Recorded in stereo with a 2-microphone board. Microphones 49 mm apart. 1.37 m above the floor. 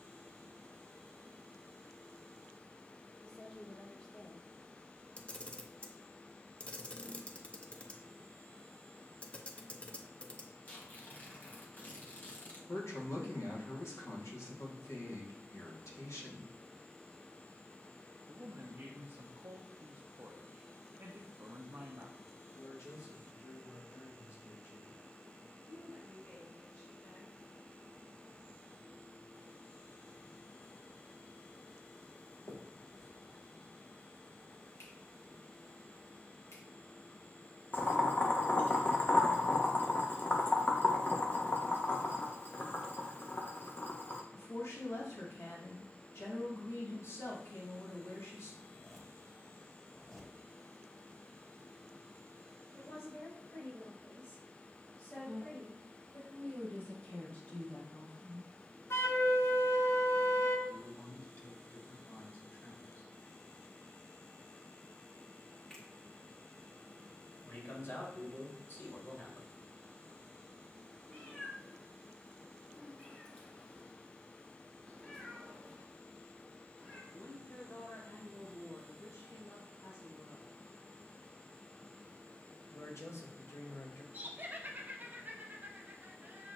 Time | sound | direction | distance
3.2 | a woman speaking | 15° left (ahead or behind) | 1.0 m
5.2 | a camera shutter | 25° left (ahead or behind) | 0.5 m
10.7 | tearing paper | 35° left (ahead or behind) | 1.1 m
12.7 | a woman speaking | 80° left | 1.3 m
18.3 | a man speaking | 55° right (ahead or behind) | 0.6 m
22.5 | a man speaking | 75° left (ahead or behind) | 2.5 m
25.6 | a woman speaking | 55° left (ahead or behind) | 2.5 m
32.5 | a finger snap | 70° left (ahead or behind) | 1.0 m
37.7 | boiling | 40° left (ahead or behind) | 0.8 m
44.3 | a woman speaking | 70° left (ahead or behind) | 1.8 m
48.6 | a zipper | 5° left (ahead or behind) | 1.9 m
52.7 | a woman speaking | 40° left (ahead or behind) | 3 m
55.2 | a woman speaking | 35° left (ahead or behind) | 3 m
58.9 | a flute | 60° left (ahead or behind) | 0.6 m
60.7 | a man speaking | 45° left (ahead or behind) | 1.8 m
65.7 | a finger snap | 15° left (ahead or behind) | 1.4 m
67.5 | a man speaking | 55° left (ahead or behind) | 1.6 m
71.1 | a cat meowing | 25° left (ahead or behind) | 1.8 m
77.1 | a woman speaking | 65° left (ahead or behind) | 0.8 m
82.7 | a man speaking | 65° left (ahead or behind) | 0.9 m
84.1 | laughter | 40° right (ahead or behind) | 0.9 m